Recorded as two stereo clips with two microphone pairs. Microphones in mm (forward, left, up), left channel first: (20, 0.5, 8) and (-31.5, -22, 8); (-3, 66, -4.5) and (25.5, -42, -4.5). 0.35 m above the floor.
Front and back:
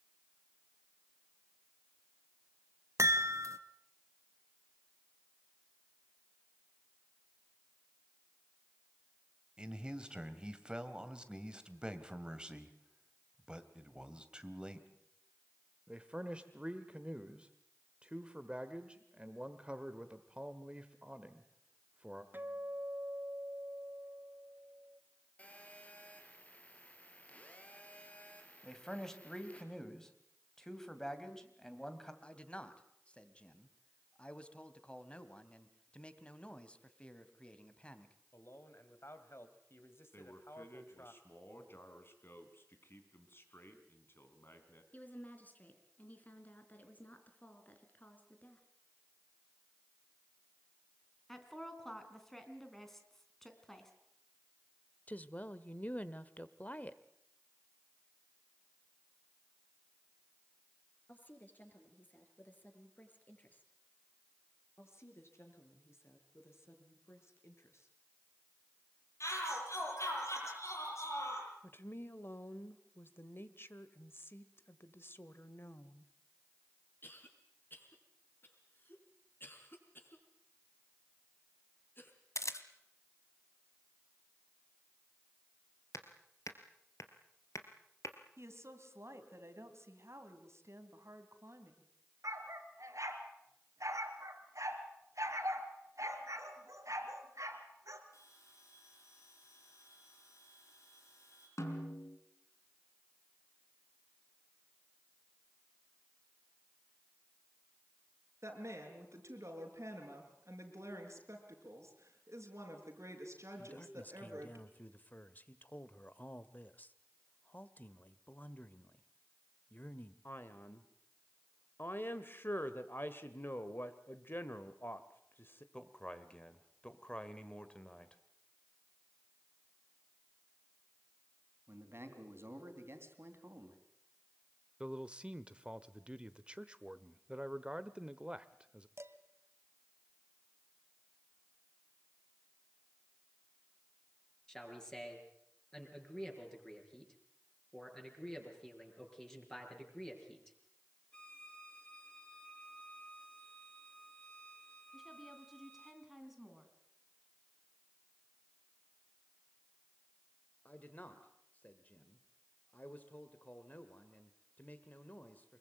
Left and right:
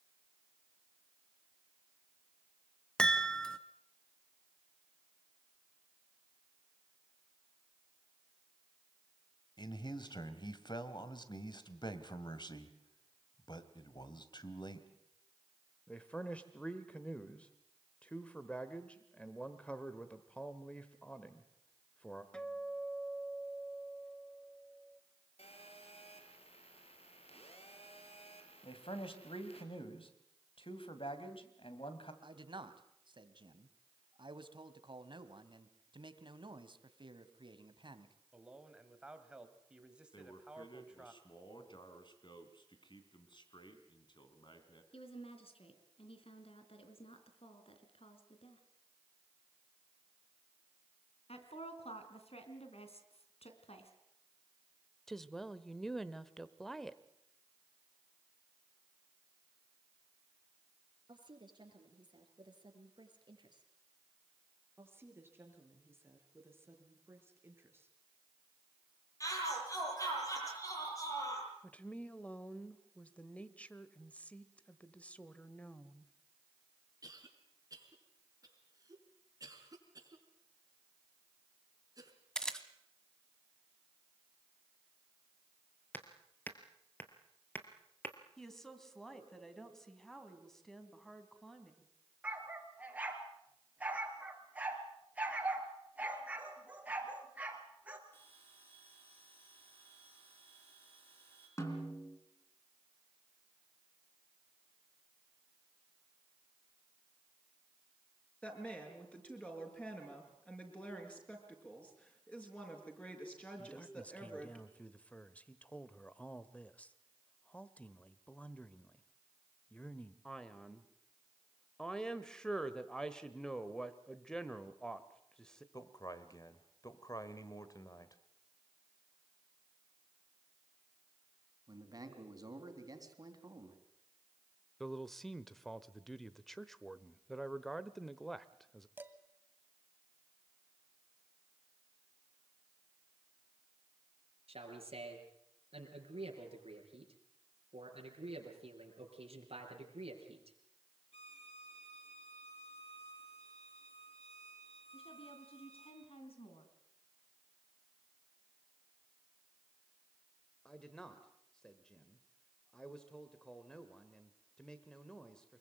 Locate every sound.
3.0 s a chime: 175° right, 1.1 m
9.6 s a man speaking: 140° left, 2 m
15.9 s a man speaking: 170° left, 1.3 m
22.3 s a guitar: 175° right, 1.2 m
25.4 s a phone buzzing: 90° left, 3.5 m
28.6 s a man speaking: 105° left, 2.5 m
32.2 s a man speaking: 40° right, 1.9 m
38.3 s a man speaking: 5° left, 2.5 m
40.1 s a man speaking: 65° left, 3.5 m
44.9 s a woman speaking: 85° left, 3.5 m
51.3 s a woman speaking: 110° left, 3.5 m
55.1 s a woman speaking: 25° left, 1.1 m
61.1 s a woman speaking: 30° right, 5.5 m
64.8 s a woman speaking: 5° right, 5 m
69.2 s a shout: 45° left, 9.5 m
71.6 s a woman speaking: 35° left, 1.3 m
77.0 s a cough: 20° right, 5 m
82.3 s a camera shutter: 25° left, 1.5 m
85.9 s hammering: 30° left, 2 m
88.4 s a woman speaking: 170° right, 3 m
92.2 s a dog barking: 150° right, 3 m
98.1 s a bell: 35° left, 7 m
101.6 s a snare drum: 45° left, 4 m
108.4 s a woman speaking: 175° right, 5.5 m
113.6 s a man speaking: 40° left, 1.2 m
120.2 s a man speaking: 25° left, 1.2 m
125.7 s a man speaking: 85° left, 1.8 m
131.7 s a man speaking: 125° right, 3.5 m
134.8 s a man speaking: 175° right, 0.8 m
139.0 s dishes clattering: 145° right, 1.5 m
144.5 s a man speaking: 50° right, 5 m
151.1 s a violin: 95° left, 3 m
154.9 s a woman speaking: 120° left, 3.5 m
160.7 s a man speaking: 30° left, 1.6 m